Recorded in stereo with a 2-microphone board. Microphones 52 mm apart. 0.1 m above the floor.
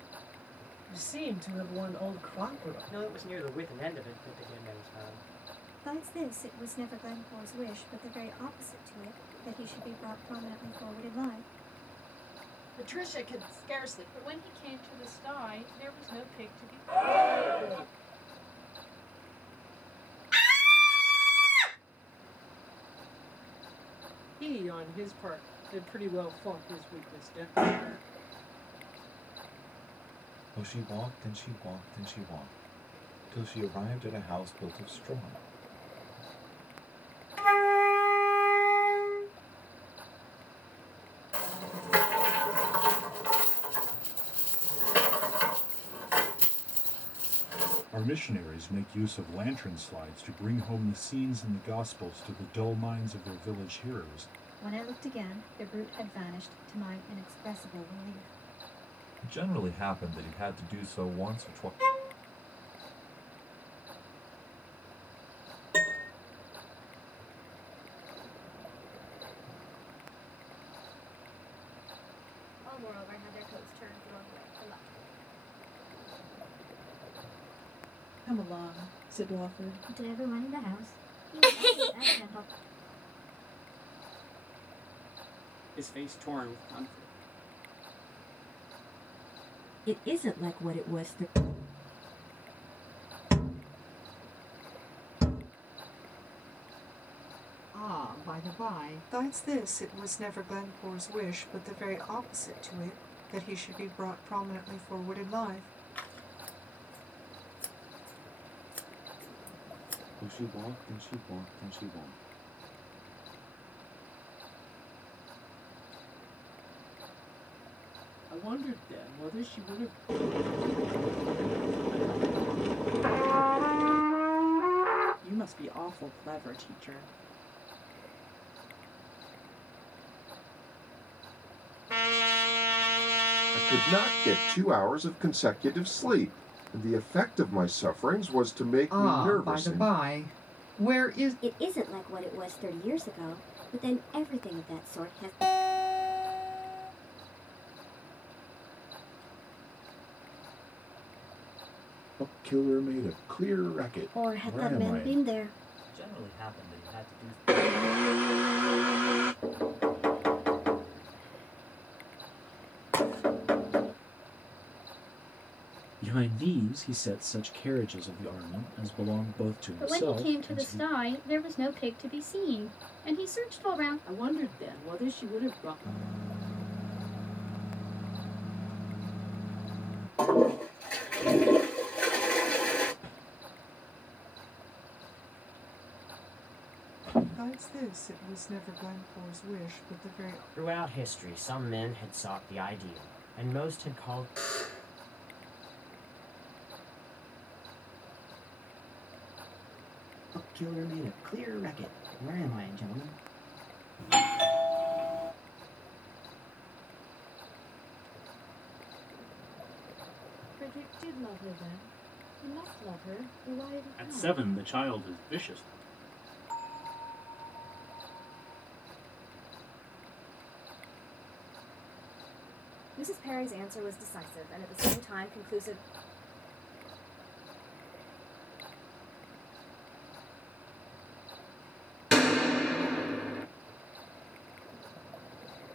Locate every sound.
0.9 s a woman speaking: 25° right (ahead or behind), 1.7 m
2.9 s a man speaking: 15° left (ahead or behind), 1.1 m
5.8 s a woman speaking: 35° right (ahead or behind), 1.7 m
12.8 s a woman speaking: 5° left (ahead or behind), 1.3 m
14.1 s a woman speaking: 15° right (ahead or behind), 1.8 m
16.9 s a shout: 40° right (ahead or behind), 1.8 m
20.3 s a scream: 10° right (ahead or behind), 1.9 m
24.4 s a woman speaking: 5° right (ahead or behind), 1.2 m
27.6 s hammering: 45° right (ahead or behind), 1.1 m
30.6 s a man speaking: 20° right (ahead or behind), 1.9 m
37.4 s a flute: 30° left (ahead or behind), 0.6 m
41.3 s a rattle: 45° right (ahead or behind), 2 m
47.9 s a man speaking: 15° right (ahead or behind), 1.4 m
54.6 s a woman speaking: 15° right (ahead or behind), 1.8 m
59.2 s a man speaking: 40° right (ahead or behind), 2.0 m
61.8 s a violin: 40° right (ahead or behind), 2 m
65.7 s a piano: 50° right (ahead or behind), 1.0 m
72.7 s a woman speaking: 30° right (ahead or behind), 1.5 m
78.3 s a woman speaking: 40° right (ahead or behind), 2 m
79.9 s a woman speaking: 50° right (ahead or behind), 1.8 m
81.4 s a giggle: 15° left (ahead or behind), 0.5 m
85.8 s a man speaking: 5° right (ahead or behind), 1.2 m
89.9 s a woman speaking: 25° left (ahead or behind), 1.7 m
91.3 s a thud: 80° right, 1.0 m
97.7 s a woman speaking: 25° right (ahead or behind), 1.5 m
99.1 s a woman speaking: 10° right (ahead or behind), 1.2 m
106.0 s scissors: 30° left (ahead or behind), 0.8 m
110.2 s a man speaking: 30° right (ahead or behind), 1.5 m
118.3 s a woman speaking: 15° left (ahead or behind), 1.1 m
120.1 s boiling: 10° right (ahead or behind), 0.8 m
123.0 s a trumpet: 40° right (ahead or behind), 1.9 m
125.2 s a woman speaking: 10° left (ahead or behind), 1.2 m
131.9 s a trumpet: 50° right (ahead or behind), 1.5 m
133.5 s a man speaking: 25° right (ahead or behind), 1.1 m
138.9 s a woman speaking: 30° right (ahead or behind), 1.9 m
141.4 s a woman speaking: 20° left (ahead or behind), 1.1 m
145.4 s a guitar: 20° right (ahead or behind), 1.5 m
152.2 s a man speaking: 15° right (ahead or behind), 1.2 m
154.2 s a woman speaking: 20° right (ahead or behind), 1.1 m
155.9 s a man speaking: 30° right (ahead or behind), 1.5 m
157.5 s a blender: 35° right (ahead or behind), 0.7 m
159.4 s knocking: 20° left (ahead or behind), 0.8 m
162.9 s a crack: 45° left (ahead or behind), 0.5 m
166.0 s a man speaking: 20° right (ahead or behind), 1.8 m
169.8 s a woman speaking: 20° left (ahead or behind), 1.2 m
174.1 s a woman speaking: 35° right (ahead or behind), 1.7 m
175.8 s a microwave: 30° left (ahead or behind), 1.5 m
180.2 s a toilet flushing: 20° left (ahead or behind), 0.8 m
183.0 s a whoosh: 55° right (ahead or behind), 1.0 m
187.4 s a woman speaking: 15° left (ahead or behind), 1.4 m
190.6 s a man speaking: 40° right (ahead or behind), 2 m
194.4 s a buzzer: 20° left (ahead or behind), 0.6 m
200.3 s a man speaking: 30° right (ahead or behind), 2.0 m
204.0 s a doorbell: 20° right (ahead or behind), 1.6 m
210.6 s a woman speaking: 45° right (ahead or behind), 1.7 m
214.0 s a man speaking: 25° right (ahead or behind), 1.4 m
216.5 s a bell: 25° right (ahead or behind), 1.3 m
223.0 s a woman speaking: 25° right (ahead or behind), 1.2 m
224.8 s tearing paper: 20° right (ahead or behind), 0.9 m
232.1 s a gunshot: centre (ahead or behind), 1.3 m